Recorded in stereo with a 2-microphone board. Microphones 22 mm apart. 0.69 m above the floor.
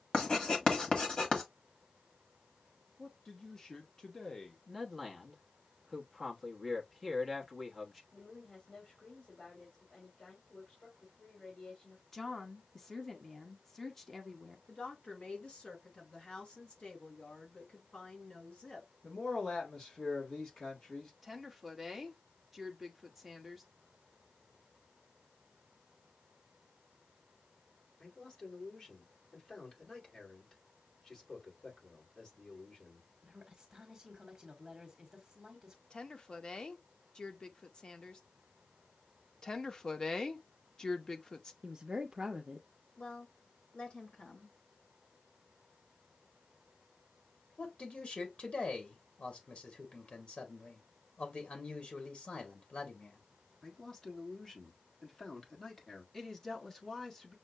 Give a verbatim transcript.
What did you shoot today? Ned Land, who promptly reappeared after we hugged. The moon has no screens about it of any kind to obstruct the free radiation of... John, the servant man, searched everywhere. The doctor made the circuit of the house and stable yard, but could find no zip. The moral atmosphere of these countries... Tenderfoot, eh? Jeered Bigfoot Sanders. I've lost an illusion and found a knight-errant. She spoke of Theckwell as the illusion. Her astonishing collection of letters is the slightest... Tenderfoot, eh? Jeered Bigfoot Sanders. Tenderfoot, eh? Jeered Bigfoot. He was very proud of it. Well, let him come. What did you shoot today? Asked Missus Hoopington suddenly, of the unusually silent Vladimir. I've lost an illusion and found a knight-errant. It is doubtless wise to be...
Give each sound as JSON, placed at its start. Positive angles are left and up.
{"t": 0.1, "sound": "writing", "side_deg": 45, "distance_m": 1.4}
{"t": 3.0, "sound": "a man speaking", "side_deg": 30, "distance_m": 0.9}
{"t": 4.7, "sound": "a man speaking", "side_deg": 0, "distance_m": 1.0}
{"t": 8.1, "sound": "a woman speaking", "side_deg": 40, "distance_m": 3.0}
{"t": 12.1, "sound": "a woman speaking", "side_deg": 20, "distance_m": 1.1}
{"t": 14.7, "sound": "a woman speaking", "side_deg": 55, "distance_m": 2.5}
{"t": 19.0, "sound": "a man speaking", "side_deg": 20, "distance_m": 2.0}
{"t": 21.2, "sound": "a woman speaking", "side_deg": -5, "distance_m": 1.1}
{"t": 28.0, "sound": "a man speaking", "side_deg": 30, "distance_m": 2.5}
{"t": 33.2, "sound": "a woman speaking", "side_deg": -35, "distance_m": 1.2}
{"t": 35.9, "sound": "a woman speaking", "side_deg": 40, "distance_m": 0.7}
{"t": 39.4, "sound": "a woman speaking", "side_deg": 35, "distance_m": 0.7}
{"t": 41.6, "sound": "a woman speaking", "side_deg": -30, "distance_m": 0.7}
{"t": 43.0, "sound": "a woman speaking", "side_deg": 55, "distance_m": 1.8}
{"t": 47.6, "sound": "a man speaking", "side_deg": 55, "distance_m": 1.4}
{"t": 53.6, "sound": "a man speaking", "side_deg": 20, "distance_m": 1.5}
{"t": 56.1, "sound": "a woman speaking", "side_deg": 15, "distance_m": 1.3}